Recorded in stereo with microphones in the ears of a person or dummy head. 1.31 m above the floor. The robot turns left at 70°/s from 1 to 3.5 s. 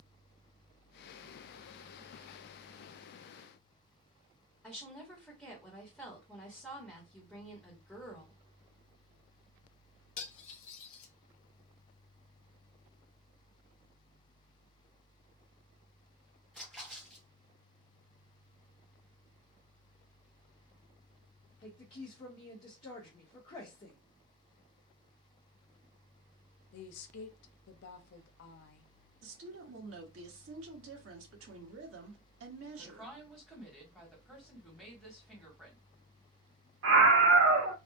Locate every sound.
4.6 s a woman speaking: 5° left (ahead or behind), 1.4 m
10.2 s cutlery clinking: 55° left (ahead or behind), 0.6 m
16.6 s a splash: 5° left (ahead or behind), 1.1 m
21.6 s a woman speaking: 35° left (ahead or behind), 1.4 m
26.7 s a woman speaking: 70° left (ahead or behind), 0.7 m
29.2 s a woman speaking: 80° right, 1.1 m
32.8 s a woman speaking: centre (ahead or behind), 1.5 m
36.8 s a scream: 75° right (ahead or behind), 1.2 m